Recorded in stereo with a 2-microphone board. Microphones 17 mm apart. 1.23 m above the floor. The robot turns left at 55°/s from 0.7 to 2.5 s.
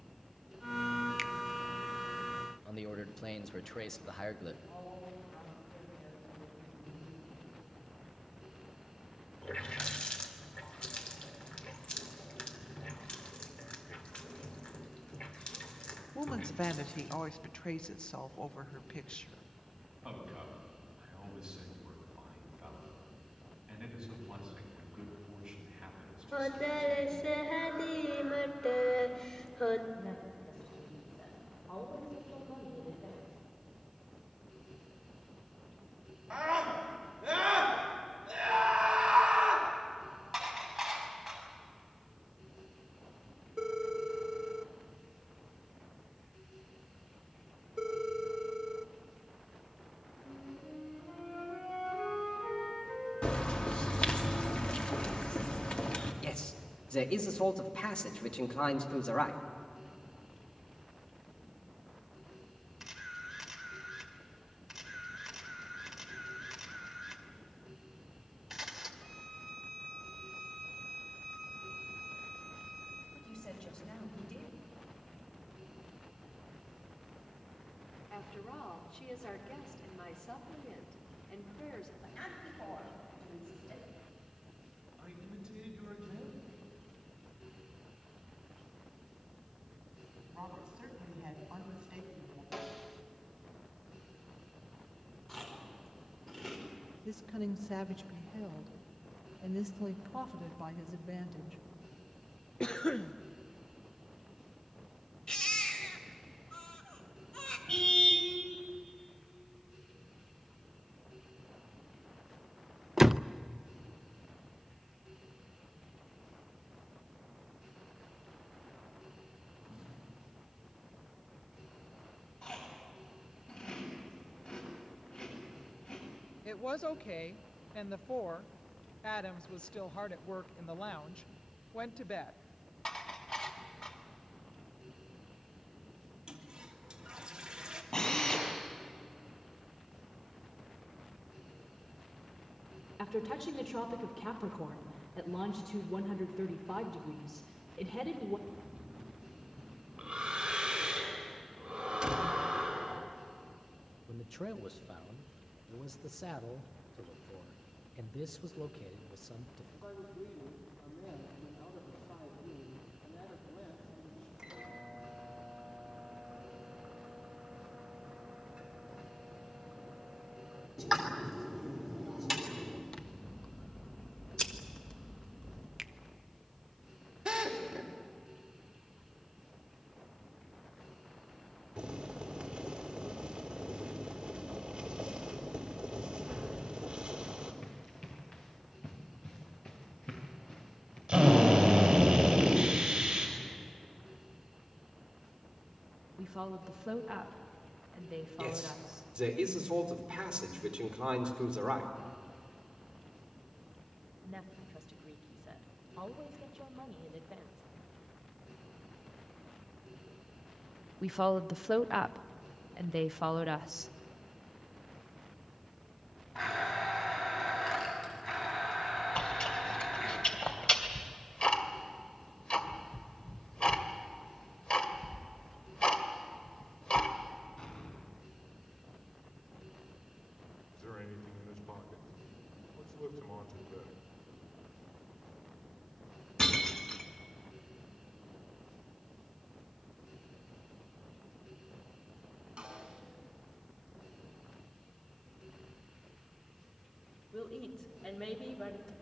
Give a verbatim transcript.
On the ordered planes were traced the hieroglyph. Woman's vanity always betrays itself over her picture. Oh, come. I always said you were a fine fellow. And it is a blessing when good fortune happens to Yes, there is a sort of passage which inclines to the right. But you said just now you did. After all, she is our guest and my suppliant, and prayers, but not before, you insisted. I imitated your example. Robert certainly had unmistakable. This cunning savage beheld, and instantly profited by his advantage. It was okay, and the four, Adams was still hard at work in the lounge, went to bed. After touching the Tropic of Capricorn at longitude one hundred thirty-five degrees, it headed west. When the trail was found, it was the saddle to look for, and this was located with some difficulty. As I was reading, a man coming out of a side room, and at a glance I was We followed the float up, and they followed yes. us. There is a sort of passage which inclines to the right. Never trust a Greek, he said. Always get your money in advance. We followed the float up, and they followed us. We'll eat, and maybe by the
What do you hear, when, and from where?
1.2 s a finger snap: 5° left (ahead or behind), 0.6 m; by 1.3 s centre (ahead or behind), 0.6 m
2.6 s a man speaking: 20° left (ahead or behind), 0.9 m
4.7 s a woman speaking: 70° left (ahead or behind), 7.5 m
9.4 s a running tap: 70° left (ahead or behind), 2.5 m
16.1 s a woman speaking: 60° left (ahead or behind), 1.1 m
20.0 s a man speaking: 30° right (ahead or behind), 8.5 m
26.3 s singing: 40° left (ahead or behind), 2.5 m
29.9 s a woman speaking: 75° left (ahead or behind), 5 m
36.3 s a scream: 45° right (ahead or behind), 5.5 m
40.3 s dishes clattering: 15° right (ahead or behind), 7 m
43.6 s a phone ringing: 30° right (ahead or behind), 1.1 m
50.2 s a flute: 10° left (ahead or behind), 7.5 m
53.2 s a bird: 85° left, 2 m
56.2 s a man speaking: 70° left (ahead or behind), 2.5 m
62.8 s a camera shutter: 15° right (ahead or behind), 2.5 m
69.0 s a violin: 35° left (ahead or behind), 4.5 m
73.1 s a woman speaking: 65° left (ahead or behind), 5.5 m
78.1 s a woman speaking: 45° left (ahead or behind), 3 m
82.0 s a woman speaking: 60° left (ahead or behind), 8.5 m
85.0 s a man speaking: 30° right (ahead or behind), 8.5 m
90.3 s a woman speaking: 55° right (ahead or behind), 7.5 m
92.5 s a snare drum: 5° left (ahead or behind), 1.6 m
95.3 s chewing: 15° left (ahead or behind), 4.5 m
97.0 s a woman speaking: 10° right (ahead or behind), 1.6 m
102.6 s a cough: 50° left (ahead or behind), 0.7 m
105.3 s a baby crying: 55° left (ahead or behind), 2.5 m
107.7 s a car horn: 50° left (ahead or behind), 6.5 m
113.0 s a door slam: 15° right (ahead or behind), 0.5 m
119.7 s an explosion: 25° right (ahead or behind), 8 m
122.4 s chewing: 75° left (ahead or behind), 8.5 m
126.5 s a woman speaking: 65° left (ahead or behind), 0.5 m
132.8 s dishes clattering: 50° left (ahead or behind), 3 m
136.3 s a toilet flushing: 45° right (ahead or behind), 2.5 m
137.9 s a drill: 45° left (ahead or behind), 7 m
143.0 s a woman speaking: 15° left (ahead or behind), 1.6 m
148.5 s breathing: 55° right (ahead or behind), 7 m
152.0 s a door slam: 50° right (ahead or behind), 3 m
154.1 s a man speaking: 10° left (ahead or behind), 0.8 m
159.7 s a man speaking: 60° left (ahead or behind), 3 m
164.4 s a microwave: 40° right (ahead or behind), 4.5 m
170.8 s a pop: 5° right (ahead or behind), 3 m
172.9 s scissors: 50° left (ahead or behind), 1.5 m
175.8 s a finger snap: 15° right (ahead or behind), 0.8 m
177.2 s a drill: 45° right (ahead or behind), 4 m
181.8 s boiling: 55° right (ahead or behind), 3.5 m
187.6 s running footsteps: 60° left (ahead or behind), 5 m
191.1 s a drill: 55° right (ahead or behind), 6.5 m
196.2 s a woman speaking: 35° right (ahead or behind), 2.0 m
198.4 s a man speaking: 55° right (ahead or behind), 4 m
204.2 s a woman speaking: 30° right (ahead or behind), 1.6 m
211.0 s a woman speaking: 20° right (ahead or behind), 0.5 m
216.3 s a blender: 20° left (ahead or behind), 7.5 m
219.2 s chewing: 75° left (ahead or behind), 3 m
220.9 s ticking: 70° left (ahead or behind), 2.5 m
227.6 s an explosion: 55° left (ahead or behind), 1.8 m
230.7 s a man speaking: 50° left (ahead or behind), 4 m
236.4 s breaking glass: 45° left (ahead or behind), 2 m
242.6 s a snare drum: 65° right (ahead or behind), 5 m
247.3 s a woman speaking: 35° left (ahead or behind), 3 m